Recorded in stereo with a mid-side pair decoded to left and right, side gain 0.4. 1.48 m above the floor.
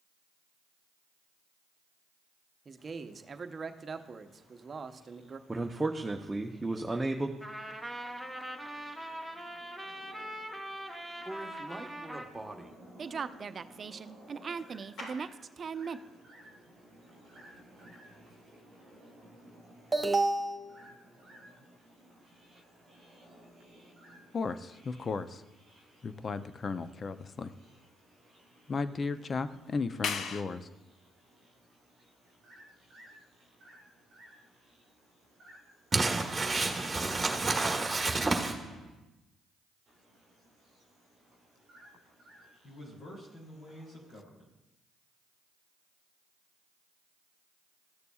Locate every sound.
2.6 s a man speaking: 35° right, 0.8 m
5.5 s a man speaking: 10° right, 0.7 m
7.4 s a trumpet: 10° left, 1.1 m
11.2 s a man speaking: 5° right, 1.2 m
13.0 s a woman speaking: 45° right, 0.5 m
15.0 s a clap: 70° left, 4 m
19.9 s an alarm: 20° right, 1.7 m
24.3 s a man speaking: 45° left, 0.5 m
30.0 s a clap: 70° left, 0.5 m
35.9 s crumpling: 20° right, 1.3 m
42.6 s a man speaking: 70° left, 3 m